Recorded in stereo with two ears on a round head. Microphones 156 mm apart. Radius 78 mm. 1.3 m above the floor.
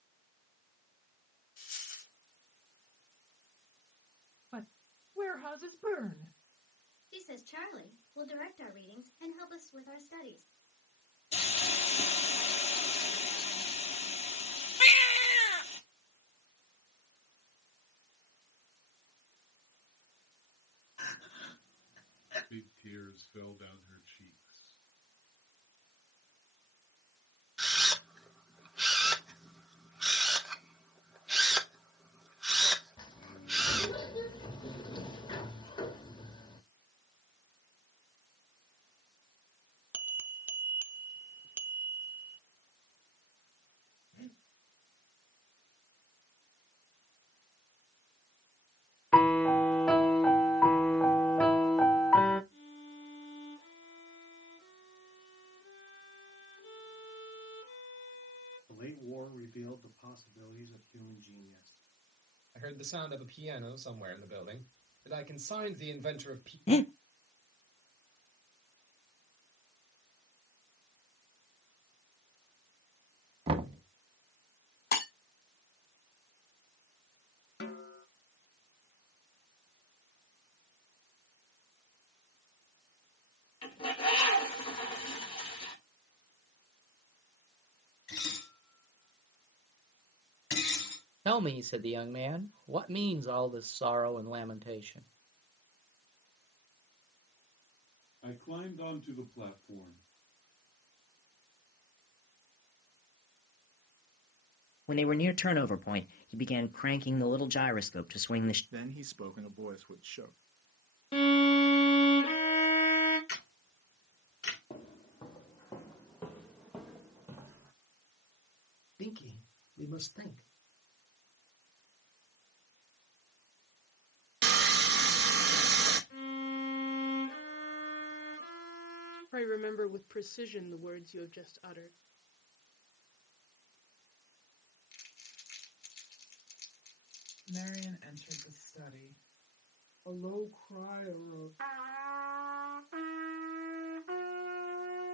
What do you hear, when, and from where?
1.6 s a dropped coin: 55° left (ahead or behind), 2 m
4.5 s a woman speaking: 5° right (ahead or behind), 1.3 m
7.1 s a woman speaking: 65° left (ahead or behind), 5 m
11.3 s a hiss: 35° left (ahead or behind), 1.0 m
14.8 s a baby crying: 40° left (ahead or behind), 0.6 m
21.0 s crying: 45° left (ahead or behind), 3.5 m
22.5 s a man speaking: 75° left (ahead or behind), 5.5 m
27.6 s a camera shutter: 5° right (ahead or behind), 0.9 m
33.0 s a sliding door: 25° left (ahead or behind), 0.8 m
39.9 s a bell: 10° right (ahead or behind), 0.6 m
44.1 s breathing: 70° left (ahead or behind), 2.5 m
49.1 s a piano: 5° left (ahead or behind), 0.5 m
52.5 s a violin: 80° left, 5 m
58.7 s a man speaking: 50° left (ahead or behind), 3 m
62.5 s a man speaking: 50° right (ahead or behind), 2 m
66.7 s breathing: 40° left (ahead or behind), 0.6 m
73.5 s knocking: 35° right (ahead or behind), 1.1 m
74.9 s breaking glass: 60° left (ahead or behind), 3.5 m
77.6 s a snare drum: 75° left (ahead or behind), 1.3 m
83.6 s a bird: 30° left (ahead or behind), 2.5 m
88.1 s dishes clattering: 80° left, 5 m
91.2 s a man speaking: 35° right (ahead or behind), 0.9 m
98.2 s a man speaking: 45° left (ahead or behind), 3 m
104.9 s a man speaking: 55° left (ahead or behind), 0.8 m
108.7 s a man speaking: 85° right, 0.9 m
111.1 s a violin: 35° left (ahead or behind), 1.7 m
113.3 s a camera shutter: 65° left (ahead or behind), 3.5 m
114.7 s footsteps: 40° left (ahead or behind), 2.0 m; by 117.7 s 20° right (ahead or behind), 2 m
119.0 s a man speaking: 75° left (ahead or behind), 4 m
124.4 s sawing: 65° right (ahead or behind), 1.0 m
126.1 s a violin: 70° left (ahead or behind), 3.5 m
129.3 s a woman speaking: 55° left (ahead or behind), 0.7 m
134.9 s crumpling: 60° left (ahead or behind), 2.5 m
137.5 s a woman speaking: 55° left (ahead or behind), 4.5 m
140.1 s a woman speaking: 45° left (ahead or behind), 2.5 m
141.6 s a trumpet: 65° right (ahead or behind), 1.4 m